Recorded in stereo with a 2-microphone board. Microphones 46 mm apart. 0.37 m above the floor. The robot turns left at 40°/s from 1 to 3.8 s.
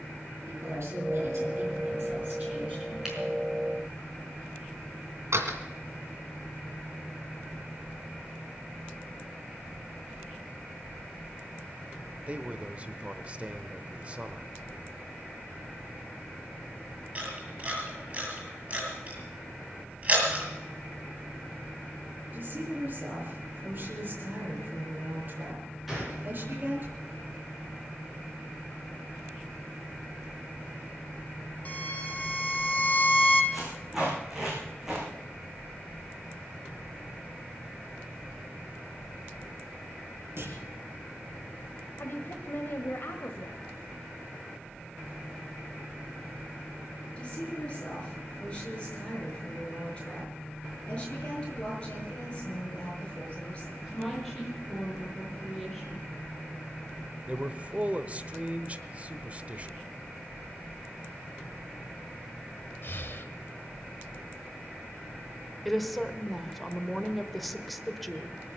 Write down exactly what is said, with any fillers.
Or so ready to think themselves changed. They were those who thought of staying there for the summer. She seated herself, for she was tired from the long trek, and she began to Have you picked many of your apples yet? She seated herself, for she was tired from the long trek, and she began to walk gently and smooth out the folds of her sleeve. My chief form of recreation. They were full of strange superstition. It is certain that on the morning of the sixth of June,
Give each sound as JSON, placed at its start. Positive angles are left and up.
{"t": 0.5, "sound": "a woman speaking", "azimuth_deg": -85, "distance_m": 7.5}
{"t": 3.0, "sound": "a camera shutter", "side_deg": -15, "distance_m": 5.5}
{"t": 5.3, "sound": "a door slam", "side_deg": -75, "distance_m": 2.0}
{"t": 12.3, "sound": "a man speaking", "side_deg": -30, "distance_m": 0.9}
{"t": 17.1, "sound": "a camera shutter", "side_deg": -30, "distance_m": 8.0}
{"t": 22.3, "sound": "a woman speaking", "side_deg": -40, "distance_m": 5.5}
{"t": 25.9, "sound": "a gunshot", "side_deg": -5, "distance_m": 8.0}
{"t": 31.6, "sound": "a violin", "side_deg": 35, "distance_m": 2.5}
{"t": 33.5, "sound": "tape being pulled", "side_deg": -5, "distance_m": 8.5}
{"t": 40.4, "sound": "a clunk", "side_deg": -60, "distance_m": 4.5}
{"t": 42.0, "sound": "a woman speaking", "side_deg": 50, "distance_m": 1.3}
{"t": 47.2, "sound": "a woman speaking", "side_deg": 20, "distance_m": 7.5}
{"t": 53.8, "sound": "a woman speaking", "side_deg": 5, "distance_m": 9.5}
{"t": 57.3, "sound": "a man speaking", "side_deg": -30, "distance_m": 0.9}
{"t": 62.8, "sound": "breathing", "side_deg": 55, "distance_m": 1.1}
{"t": 65.7, "sound": "a woman speaking", "side_deg": 0, "distance_m": 1.3}